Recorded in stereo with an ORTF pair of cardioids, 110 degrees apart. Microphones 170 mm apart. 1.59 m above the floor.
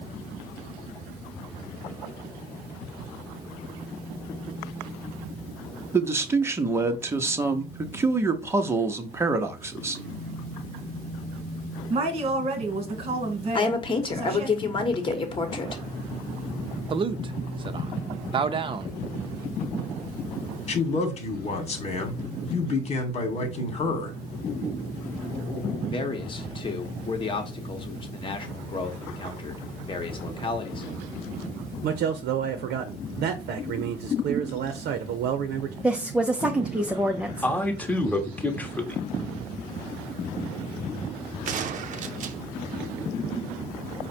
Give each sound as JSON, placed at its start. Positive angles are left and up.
{"t": 5.9, "sound": "a man speaking", "azimuth_deg": -15, "distance_m": 0.8}
{"t": 11.9, "sound": "a woman speaking", "azimuth_deg": -35, "distance_m": 1.5}
{"t": 13.6, "sound": "a woman speaking", "azimuth_deg": 30, "distance_m": 1.2}
{"t": 16.9, "sound": "a man speaking", "azimuth_deg": -30, "distance_m": 0.7}
{"t": 20.7, "sound": "a man speaking", "azimuth_deg": 40, "distance_m": 1.4}
{"t": 25.9, "sound": "a man speaking", "azimuth_deg": 30, "distance_m": 1.1}
{"t": 31.8, "sound": "a man speaking", "azimuth_deg": -65, "distance_m": 0.6}
{"t": 35.8, "sound": "a woman speaking", "azimuth_deg": -5, "distance_m": 0.5}
{"t": 37.4, "sound": "a man speaking", "azimuth_deg": 10, "distance_m": 1.1}
{"t": 41.5, "sound": "a gunshot", "azimuth_deg": -50, "distance_m": 0.6}